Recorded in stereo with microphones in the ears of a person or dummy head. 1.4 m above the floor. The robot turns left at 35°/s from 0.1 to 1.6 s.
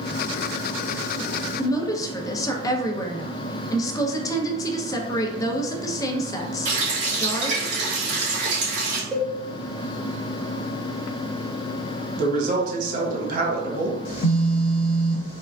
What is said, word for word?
The motives for this are everywhere now, and schools' a tendency to separate those of the same sex, dark. The result is seldom palatable.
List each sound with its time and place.
1.6 s a woman speaking: 20° left (ahead or behind), 0.5 m
6.7 s a running tap: 70° right (ahead or behind), 1.7 m
9.1 s a cowbell: 20° right (ahead or behind), 1.1 m
12.2 s a woman speaking: 55° right (ahead or behind), 1.1 m
14.1 s a phone buzzing: 80° left, 1.3 m